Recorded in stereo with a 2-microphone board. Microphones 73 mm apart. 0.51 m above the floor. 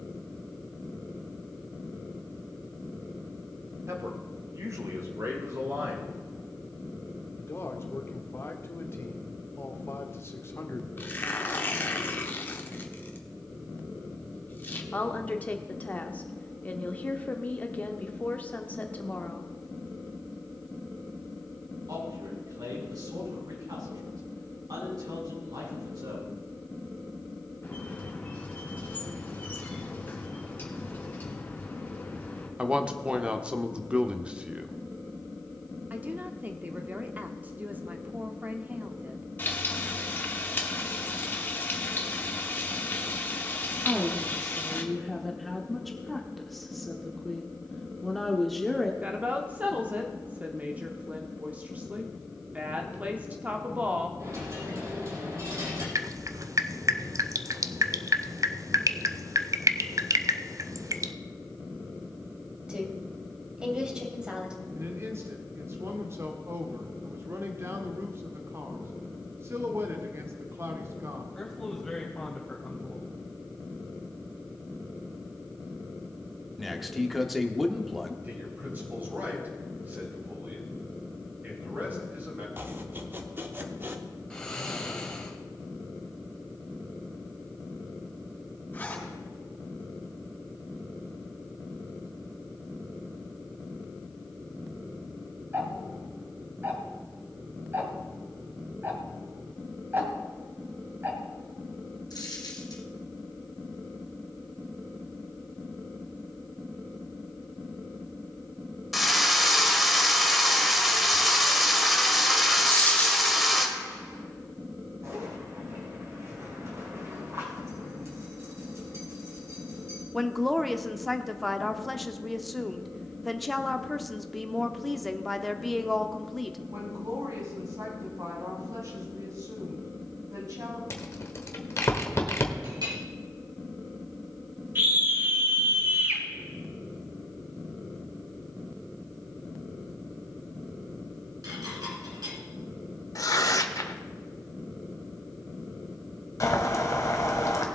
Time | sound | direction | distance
3.9 | a man speaking | 40° right (ahead or behind) | 1.8 m
7.4 | a man speaking | 35° left (ahead or behind) | 1.2 m
11.0 | tearing paper | 30° left (ahead or behind) | 1.1 m
14.9 | a woman speaking | 20° left (ahead or behind) | 1.0 m
21.9 | a man speaking | 65° right (ahead or behind) | 5.5 m
27.6 | a squeak | 30° left (ahead or behind) | 2 m
32.6 | a man speaking | 15° right (ahead or behind) | 0.9 m
35.9 | a woman speaking | 25° right (ahead or behind) | 1.0 m
39.4 | frying | 30° left (ahead or behind) | 1.2 m
43.8 | a woman speaking | centre (ahead or behind) | 1.0 m
49.0 | a woman speaking | 20° right (ahead or behind) | 0.9 m
54.2 | a dropped coin | 50° right (ahead or behind) | 4 m
56.0 | dripping | 55° right (ahead or behind) | 0.6 m
62.7 | a woman speaking | 15° right (ahead or behind) | 2.5 m
64.8 | a man speaking | 40° right (ahead or behind) | 1.2 m
71.3 | a man speaking | 5° left (ahead or behind) | 3 m
76.6 | a man speaking | centre (ahead or behind) | 1.0 m
78.2 | a man speaking | 25° right (ahead or behind) | 4 m
82.6 | chopping | 30° right (ahead or behind) | 1.0 m
84.3 | snoring | 10° left (ahead or behind) | 2 m
88.7 | a zipper | 30° left (ahead or behind) | 4.5 m
95.5 | ticking | 30° right (ahead or behind) | 1.9 m
102.1 | a dropped coin | 65° left (ahead or behind) | 2.0 m
108.9 | a drill | centre (ahead or behind) | 1.7 m
112.7 | a dropped coin | 25° left (ahead or behind) | 2 m
115.0 | a zipper | 40° right (ahead or behind) | 4 m
120.1 | a woman speaking | centre (ahead or behind) | 0.7 m
126.7 | a woman speaking | 55° right (ahead or behind) | 4 m
130.9 | a rattle | 40° left (ahead or behind) | 1.2 m
132.6 | a clink | 70° right (ahead or behind) | 3.5 m
134.8 | a scream | 30° right (ahead or behind) | 4 m
141.4 | dishes clattering | 65° right (ahead or behind) | 3.5 m
143.2 | tearing paper | 55° left (ahead or behind) | 0.7 m
146.4 | boiling | 45° left (ahead or behind) | 1.4 m